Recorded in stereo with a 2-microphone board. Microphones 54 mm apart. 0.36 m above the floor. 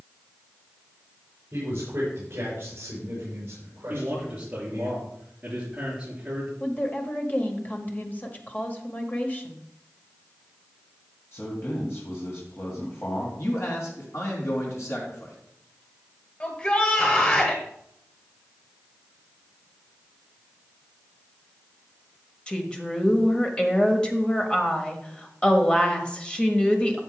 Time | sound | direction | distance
1.5 | a man speaking | 40° right (ahead or behind) | 5.5 m
3.9 | a man speaking | 20° right (ahead or behind) | 5 m
6.6 | a woman speaking | 35° left (ahead or behind) | 1.3 m
11.3 | a man speaking | 55° left (ahead or behind) | 2 m
13.4 | a man speaking | 60° left (ahead or behind) | 4 m
16.4 | a shout | 25° left (ahead or behind) | 1.4 m
22.5 | a woman speaking | 20° left (ahead or behind) | 1.4 m